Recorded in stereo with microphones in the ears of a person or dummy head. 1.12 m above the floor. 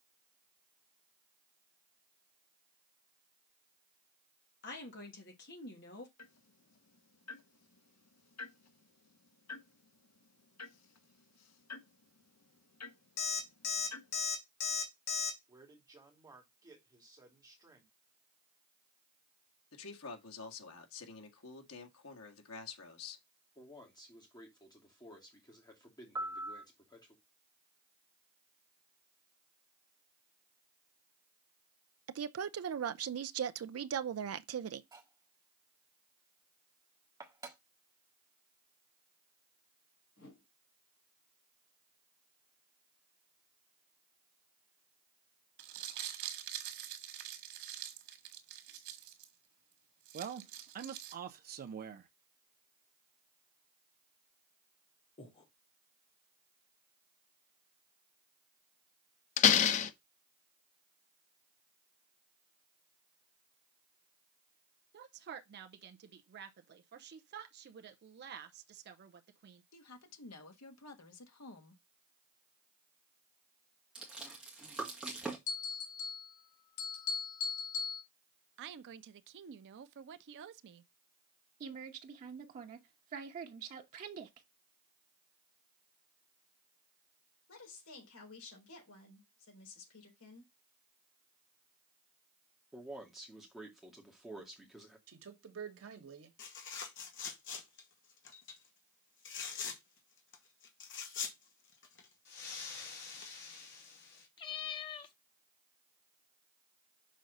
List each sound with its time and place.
4.6 s a woman speaking: 55° left (ahead or behind), 2 m
6.2 s ticking: 80° left, 1.1 m
13.2 s an alarm clock: 55° left (ahead or behind), 2.0 m
15.5 s a man speaking: 15° right (ahead or behind), 2.5 m
19.7 s a man speaking: 75° left (ahead or behind), 1.8 m
23.6 s a man speaking: 20° left (ahead or behind), 2.5 m
26.1 s a piano: 20° right (ahead or behind), 1.0 m
32.1 s a woman speaking: 65° right (ahead or behind), 0.5 m
34.9 s cutlery clinking: 15° right (ahead or behind), 1.5 m
40.2 s a whoosh: 75° left (ahead or behind), 3.5 m
45.6 s crumpling: 55° right (ahead or behind), 1.5 m
50.1 s a man speaking: 40° right (ahead or behind), 0.7 m
55.2 s breathing: 30° left (ahead or behind), 1.4 m
59.4 s a door slam: 40° left (ahead or behind), 0.8 m
64.9 s a woman speaking: 45° right (ahead or behind), 0.7 m
69.7 s a woman speaking: 85° left, 1.3 m
74.0 s chewing: centre (ahead or behind), 2 m
75.5 s a bell: 75° left (ahead or behind), 3 m
78.6 s a woman speaking: 60° right (ahead or behind), 0.8 m
81.6 s a woman speaking: 40° right (ahead or behind), 0.9 m
87.5 s a woman speaking: 75° left (ahead or behind), 4 m
92.7 s a man speaking: centre (ahead or behind), 1.9 m
95.1 s a man speaking: 65° right (ahead or behind), 1.5 m
96.4 s tearing paper: 60° left (ahead or behind), 1.8 m
102.2 s a splash: 55° left (ahead or behind), 2.5 m
104.4 s a cat meowing: 25° left (ahead or behind), 0.9 m